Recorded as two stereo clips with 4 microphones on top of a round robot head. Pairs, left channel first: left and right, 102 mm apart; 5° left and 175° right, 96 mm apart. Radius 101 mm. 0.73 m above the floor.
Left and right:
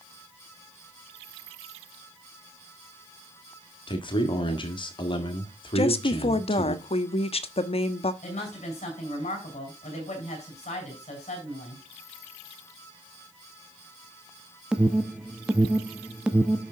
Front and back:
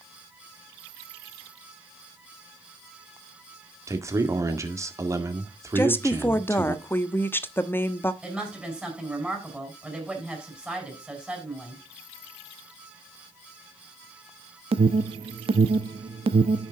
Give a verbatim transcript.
Take three oranges, a lemon, three Just before gin, dark, two... we reached the main bar. It must have been something remarkable, or they wouldn't have subsided so suddenly.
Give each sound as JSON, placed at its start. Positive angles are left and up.
{"t": 3.9, "sound": "a man speaking", "azimuth_deg": 130, "distance_m": 2.0}
{"t": 5.8, "sound": "a woman speaking", "azimuth_deg": 75, "distance_m": 1.2}
{"t": 8.2, "sound": "a woman speaking", "azimuth_deg": 105, "distance_m": 5.5}
{"t": 14.7, "sound": "an alarm", "azimuth_deg": -170, "distance_m": 0.7}